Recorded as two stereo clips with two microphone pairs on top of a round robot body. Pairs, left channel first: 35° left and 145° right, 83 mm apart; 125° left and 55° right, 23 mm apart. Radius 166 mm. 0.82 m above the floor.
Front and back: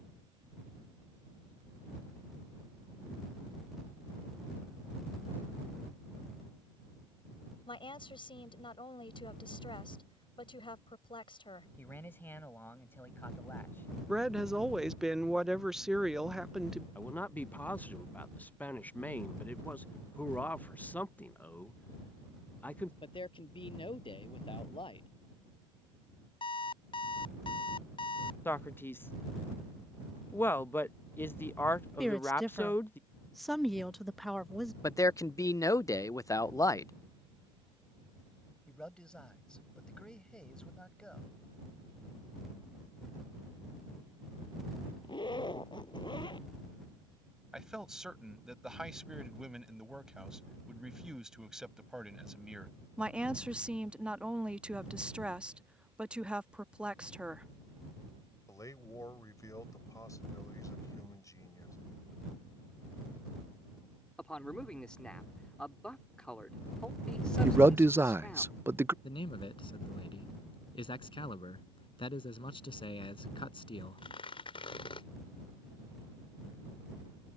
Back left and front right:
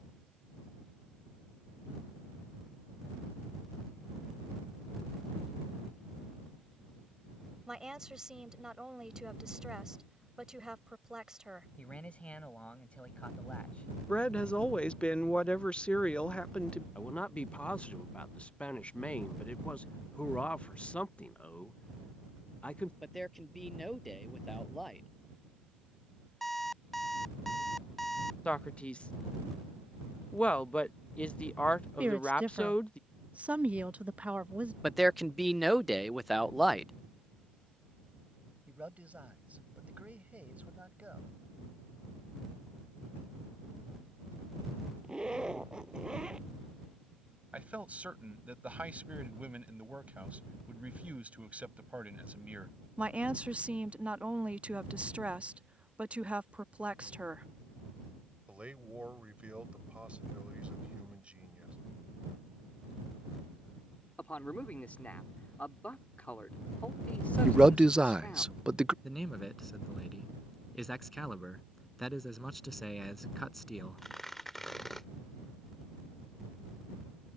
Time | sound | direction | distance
7.7 | a woman speaking | 15° left | ?
11.8 | a man speaking | 100° left | ?
14.1 | a woman speaking | 120° left | ?
16.9 | a man speaking | 95° left | ?
23.0 | a man speaking | 45° left | ?
26.4 | an alarm clock | 50° left | ?
28.4 | a man speaking | 95° left | ?
32.0 | a woman speaking | 55° right | ?
34.8 | a man speaking | 25° left | ?
38.7 | a man speaking | 50° right | ?
45.0 | a zipper | 5° left | ?
47.5 | a man speaking | 65° right | ?
53.0 | a woman speaking | 70° right | ?
58.5 | a man speaking | 20° right | ?
64.2 | a man speaking | 110° left | ?
67.4 | a man speaking | 85° right | ?
69.0 | a man speaking | 50° left | ?
74.0 | tearing paper | 50° left | ?